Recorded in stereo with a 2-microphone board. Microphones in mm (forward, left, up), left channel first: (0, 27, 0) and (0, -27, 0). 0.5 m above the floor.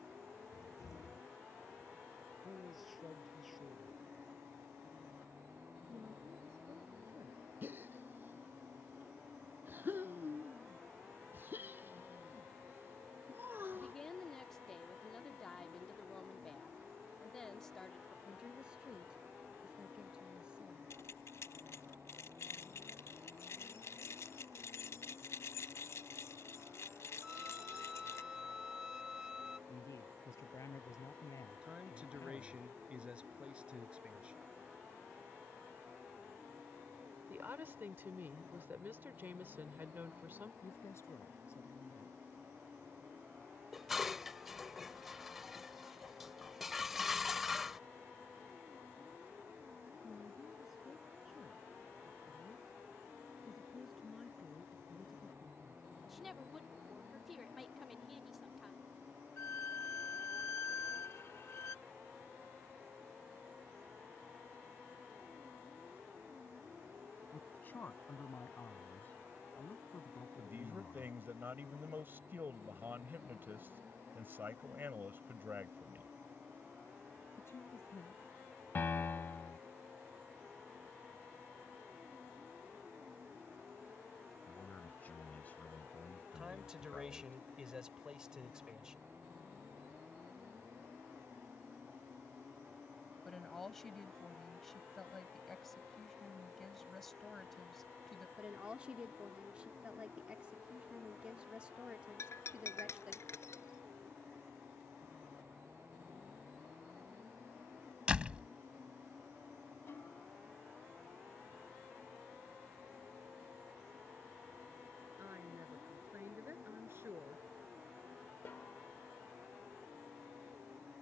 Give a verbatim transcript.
Holmes shrugged his shoulders. "No, it's not true." He began the next day with another dive into the Roman bath, and then started for enter the street before get to my cell. Indeed, Mister Brammert was not mad. Time to duration is as place to expansion. The oddest thing to me was that Mister Jameson had known for some... You've guessed right, said Leonard. Now, here's a straight picture of Holmes, as opposed to my theory of political correctness. She never would before, for fear it might come in handy sometime. With the chart under my eyes, I looked for the Gulf of These were things that not even the most skilled Mahan hypnotists and psychoanalysts could drag from me. I turned this note. What a genius, little boy. Time to duration is as place to expansion. But in all she did for him, she felt like the executioner who gives restoratives to the... But in all she did for him, she felt like the executioner who gives restoratives to the wretch that... I never complained of it, I'm sure.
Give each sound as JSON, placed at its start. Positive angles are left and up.
{"t": 0.5, "sound": "a cupboard door", "side_deg": 85}
{"t": 2.4, "sound": "a man speaking", "side_deg": 0}
{"t": 5.9, "sound": "a woman speaking", "side_deg": -60}
{"t": 7.6, "sound": "a gasp", "side_deg": -40}
{"t": 13.7, "sound": "a woman speaking", "side_deg": 10}
{"t": 18.2, "sound": "a woman speaking", "side_deg": -15}
{"t": 20.9, "sound": "keys jangling", "side_deg": 65}
{"t": 27.2, "sound": "a trumpet", "side_deg": -10}
{"t": 29.7, "sound": "a man speaking", "side_deg": 75}
{"t": 31.6, "sound": "a man speaking", "side_deg": -20}
{"t": 37.3, "sound": "a woman speaking", "side_deg": -40}
{"t": 40.6, "sound": "a woman speaking", "side_deg": 60}
{"t": 43.7, "sound": "dishes clattering", "side_deg": -5}
{"t": 50.0, "sound": "a woman speaking", "side_deg": 0}
{"t": 56.1, "sound": "a woman speaking", "side_deg": -5}
{"t": 59.4, "sound": "a violin", "side_deg": 60}
{"t": 67.3, "sound": "a man speaking", "side_deg": 40}
{"t": 70.4, "sound": "a man speaking", "side_deg": -40}
{"t": 77.4, "sound": "a woman speaking", "side_deg": 55}
{"t": 78.8, "sound": "a piano", "side_deg": 45}
{"t": 84.5, "sound": "a man speaking", "side_deg": 35}
{"t": 86.3, "sound": "a man speaking", "side_deg": -15}
{"t": 93.2, "sound": "a woman speaking", "side_deg": 5}
{"t": 98.4, "sound": "a woman speaking", "side_deg": -25}
{"t": 102.2, "sound": "breaking glass", "side_deg": 60}
{"t": 108.1, "sound": "a door slam", "side_deg": -20}
{"t": 109.9, "sound": "a snare drum", "side_deg": 50}
{"t": 115.2, "sound": "a woman speaking", "side_deg": -50}
{"t": 118.5, "sound": "a snare drum", "side_deg": 45}